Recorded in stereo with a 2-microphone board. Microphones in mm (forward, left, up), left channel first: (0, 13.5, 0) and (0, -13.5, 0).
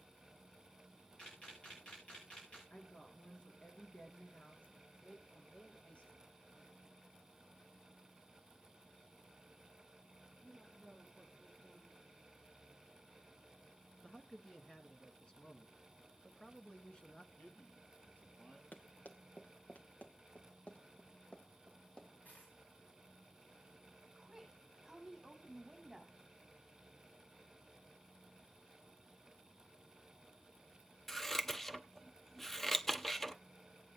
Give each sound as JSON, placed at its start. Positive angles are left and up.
{"t": 1.2, "sound": "a camera shutter", "side_deg": 35, "distance_m": 5.5}
{"t": 2.7, "sound": "a woman speaking", "side_deg": 45, "distance_m": 3.0}
{"t": 5.0, "sound": "a man speaking", "side_deg": 55, "distance_m": 3.5}
{"t": 10.4, "sound": "a woman speaking", "side_deg": 20, "distance_m": 4.5}
{"t": 14.0, "sound": "a man speaking", "side_deg": 25, "distance_m": 1.5}
{"t": 17.4, "sound": "a man speaking", "side_deg": 60, "distance_m": 3.0}
{"t": 18.7, "sound": "running footsteps", "side_deg": 90, "distance_m": 2.0}
{"t": 22.2, "sound": "a dropped coin", "side_deg": 85, "distance_m": 5.5}
{"t": 24.1, "sound": "a woman speaking", "side_deg": -10, "distance_m": 6.0}
{"t": 31.1, "sound": "scissors", "side_deg": 10, "distance_m": 0.8}